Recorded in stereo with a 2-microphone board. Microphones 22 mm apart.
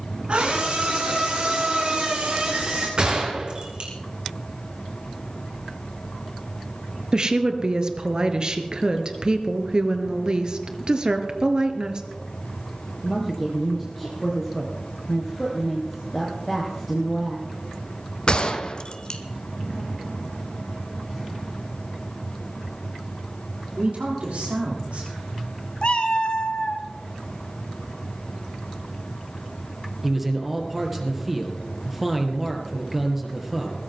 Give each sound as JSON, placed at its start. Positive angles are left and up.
{"t": 0.3, "sound": "a scream", "side_deg": -55, "distance_m": 6.5}
{"t": 3.0, "sound": "a gunshot", "side_deg": -50, "distance_m": 3.0}
{"t": 7.1, "sound": "a woman speaking", "side_deg": -35, "distance_m": 1.5}
{"t": 13.0, "sound": "a woman speaking", "side_deg": -5, "distance_m": 2.5}
{"t": 18.3, "sound": "a gunshot", "side_deg": 40, "distance_m": 0.9}
{"t": 23.8, "sound": "a man speaking", "side_deg": -70, "distance_m": 6.5}
{"t": 25.8, "sound": "a cat meowing", "side_deg": 55, "distance_m": 1.8}
{"t": 30.0, "sound": "a man speaking", "side_deg": -10, "distance_m": 2.0}